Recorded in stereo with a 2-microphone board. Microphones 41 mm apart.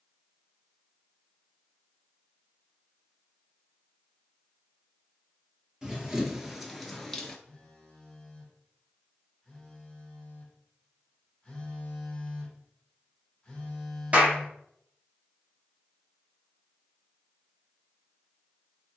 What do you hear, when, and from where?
5.8 s running footsteps: 15° right (ahead or behind), 1.0 m; by 7.3 s 10° left (ahead or behind), 0.8 m
7.5 s a phone buzzing: 15° left (ahead or behind), 1.1 m
14.1 s a clap: 30° right (ahead or behind), 1.4 m